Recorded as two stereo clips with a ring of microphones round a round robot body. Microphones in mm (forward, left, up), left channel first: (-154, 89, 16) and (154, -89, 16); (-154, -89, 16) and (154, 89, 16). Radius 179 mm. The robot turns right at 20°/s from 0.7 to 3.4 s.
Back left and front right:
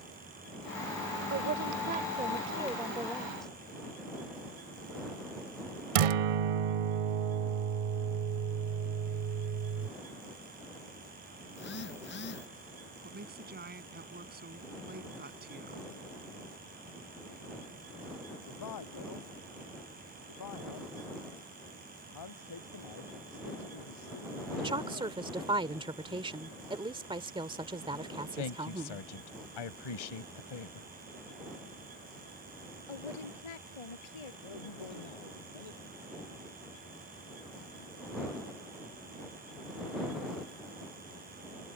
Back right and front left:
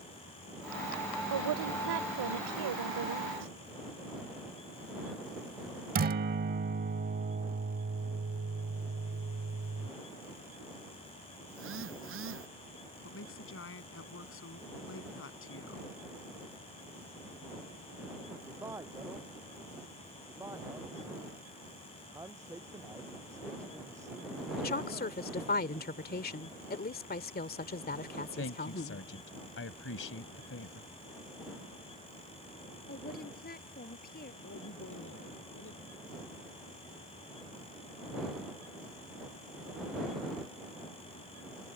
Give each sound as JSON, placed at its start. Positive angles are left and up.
{"t": 1.3, "sound": "a woman speaking", "azimuth_deg": 20}
{"t": 6.0, "sound": "a guitar", "azimuth_deg": -35}
{"t": 11.5, "sound": "a phone buzzing", "azimuth_deg": 90}
{"t": 13.0, "sound": "a woman speaking", "azimuth_deg": -95}
{"t": 18.5, "sound": "a man speaking", "azimuth_deg": 115}
{"t": 24.6, "sound": "a woman speaking", "azimuth_deg": -100}
{"t": 28.4, "sound": "a woman speaking", "azimuth_deg": 155}
{"t": 32.9, "sound": "a woman speaking", "azimuth_deg": 145}
{"t": 34.4, "sound": "a man speaking", "azimuth_deg": 150}